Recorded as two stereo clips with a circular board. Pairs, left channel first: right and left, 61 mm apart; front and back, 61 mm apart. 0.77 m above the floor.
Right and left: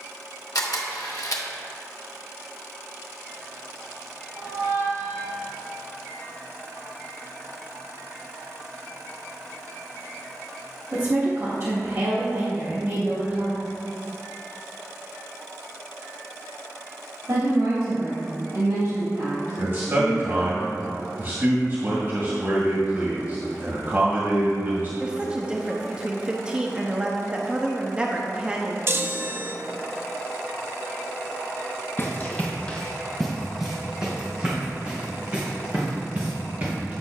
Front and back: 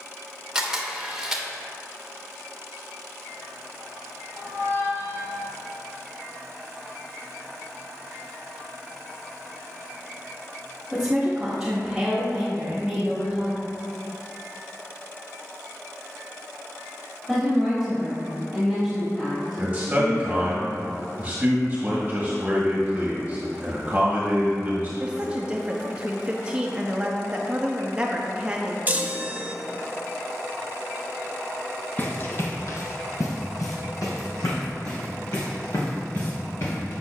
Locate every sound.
0.6 s a camera shutter: 100° right, 0.8 m
4.4 s a squeak: 50° left, 1.0 m
10.9 s a woman speaking: 100° left, 1.0 m
17.3 s a woman speaking: 90° left, 2 m
19.6 s a man speaking: 130° left, 1.2 m
25.0 s a woman speaking: 140° left, 0.5 m
28.9 s a chime: 125° left, 0.5 m
32.0 s running footsteps: 45° right, 1.2 m; by 37.0 s 30° left, 4 m